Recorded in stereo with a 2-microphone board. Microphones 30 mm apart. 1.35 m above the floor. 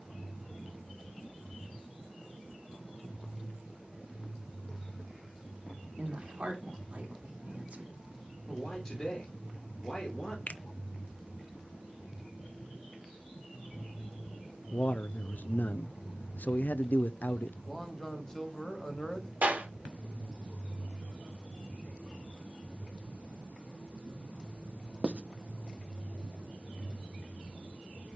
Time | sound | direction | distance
6.0 | a woman speaking | 45° right (ahead or behind) | 2.5 m
8.5 | a man speaking | 25° left (ahead or behind) | 2 m
10.5 | a finger snap | 60° left (ahead or behind) | 0.6 m
14.7 | a man speaking | 75° left (ahead or behind) | 0.5 m
17.6 | a man speaking | 20° left (ahead or behind) | 1.9 m
19.4 | a clap | 60° right (ahead or behind) | 1.7 m
25.0 | writing | 40° right (ahead or behind) | 0.6 m